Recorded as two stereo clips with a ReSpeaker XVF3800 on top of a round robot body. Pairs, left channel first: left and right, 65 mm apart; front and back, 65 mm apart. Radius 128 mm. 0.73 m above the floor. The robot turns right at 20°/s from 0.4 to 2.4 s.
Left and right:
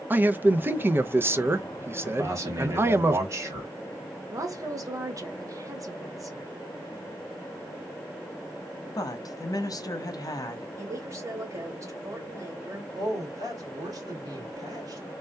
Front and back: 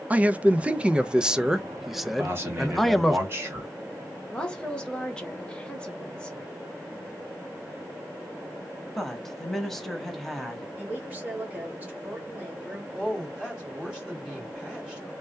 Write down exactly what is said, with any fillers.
"I have been thinking of this, sir," he said, "and I am of..." Rothville's larger and handsomer than sir. But the minister had had. A week or so ago, Mister Thornton Lane. Oh, that's worse than being patched.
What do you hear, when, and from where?
0.1 s a man speaking: 130° right, 0.5 m; by 3.2 s 90° right, 0.5 m
2.2 s a man speaking: 130° right, 1.9 m
4.3 s a woman speaking: 75° right, 1.2 m
8.9 s a woman speaking: 85° left, 0.9 m
10.8 s a woman speaking: 120° right, 2 m
12.9 s a woman speaking: 105° right, 2 m